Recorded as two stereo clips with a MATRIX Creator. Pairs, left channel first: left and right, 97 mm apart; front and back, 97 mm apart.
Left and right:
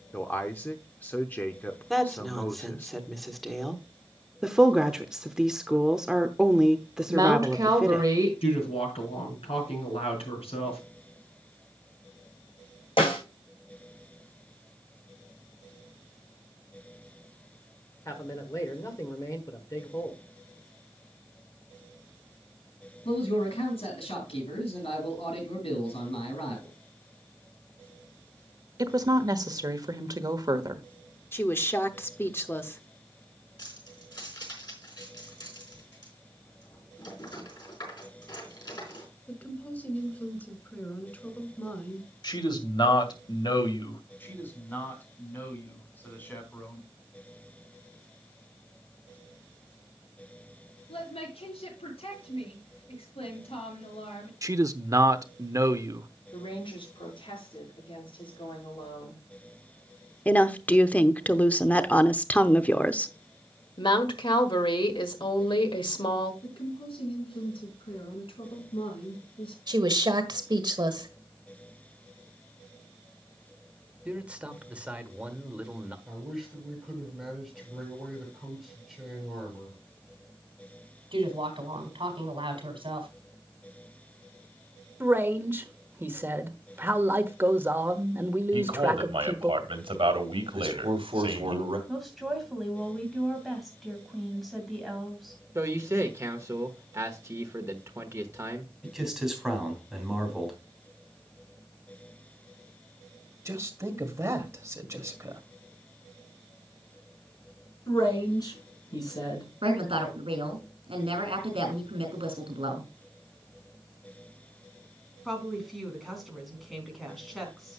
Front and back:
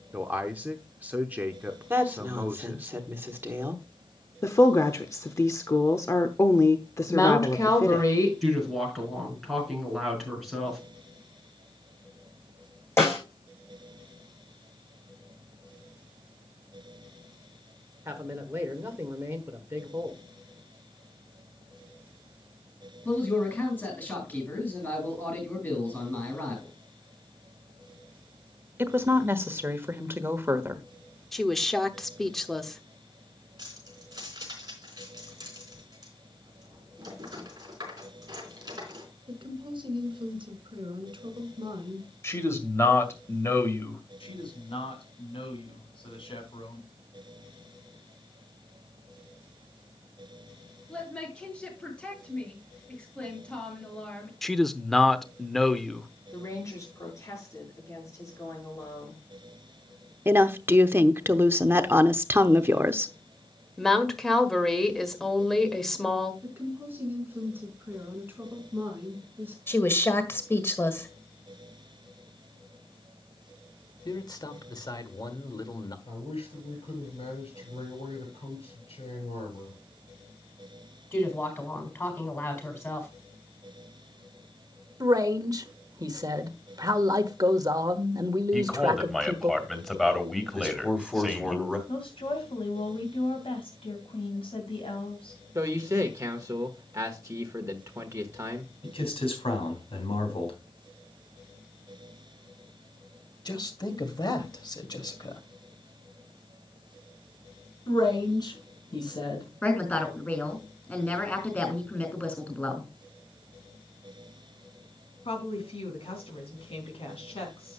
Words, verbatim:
So Isaac, so Jacob, That's so nonsense, Moses. said Missus Dale. The full graduates of these schools are only the survival Mount of Calvary. the fittest. Judith walked along, talking aloud to herself. Half a minute later, nothing remained but a big hole. Hold your accounts at the shopkeeper's, and I will audit your bills on my arrival. It was not necessary for him to go further. She was shocked, speechless. The composing influence of prayer on a troubled mind. She does not know you. She does not know you, said the chaperone. Let my kinship protect me, exclaimed Tom in alarm. She does not know you. The Rangers protested against his going alone. Enough, do you think, to loosen that honest tongue of yours? Mount Calvary is only a small... The composing influence of prayer on a troubled mind is... She was shocked, speechless. Judith stopped beside one little nut. I wish that we could have managed to bring away the coats of chain armor. Judith walked along, talking aloud to herself. Strange, he said. How life goes on, and we lose track of people. He called at my apartment about a week later. Most joyfully will we do our best, dear queen, said the elves. So you say, council, asked he for the twentieth time. He kissed his crown and marveled. Just think of that, said Jessica. Strange, he said. Franklin thought it was real, and never after that would he permit the whistle to blow. Probably few of the customers who came to cash checks.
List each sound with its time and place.
0.1 s a man speaking: 135° left, 0.8 m
1.9 s a woman speaking: 175° left, 1.4 m
4.4 s a woman speaking: 10° right, 0.8 m
7.1 s a woman speaking: 45° right, 2.5 m
8.4 s a woman speaking: 90° left, 5.5 m
13.0 s a snare drum: 65° left, 7 m
18.1 s a man speaking: 130° left, 1.4 m
23.1 s a man speaking: 75° left, 7.5 m
28.8 s a woman speaking: 120° right, 1.2 m
31.3 s a woman speaking: 85° left, 1.0 m
33.6 s keys jangling: 135° left, 4 m
39.3 s a woman speaking: 160° left, 3 m
42.2 s a man speaking: 60° left, 2 m
44.2 s a man speaking: 20° left, 3.5 m
50.9 s a woman speaking: 80° left, 7 m
54.4 s a man speaking: 85° right, 0.8 m
56.3 s a woman speaking: 60° left, 6.5 m
60.2 s a woman speaking: 145° left, 0.7 m
63.8 s a woman speaking: 85° left, 1.6 m
66.4 s a woman speaking: 115° left, 4 m
69.7 s a woman speaking: 60° right, 1.6 m
74.0 s a man speaking: 15° right, 1.6 m
76.0 s a man speaking: 5° right, 8 m
81.1 s a woman speaking: 60° right, 4.5 m
85.0 s a man speaking: 150° right, 1.1 m
88.5 s a man speaking: 85° right, 2.5 m
90.5 s a man speaking: 75° right, 2.5 m
91.9 s a woman speaking: straight ahead, 2.5 m
95.5 s a man speaking: 135° right, 1.1 m
98.8 s a man speaking: 5° right, 3.5 m
103.5 s a man speaking: 35° right, 2.0 m
107.9 s a man speaking: 45° left, 5.5 m
109.6 s a woman speaking: 70° right, 4.5 m
115.2 s a woman speaking: straight ahead, 4 m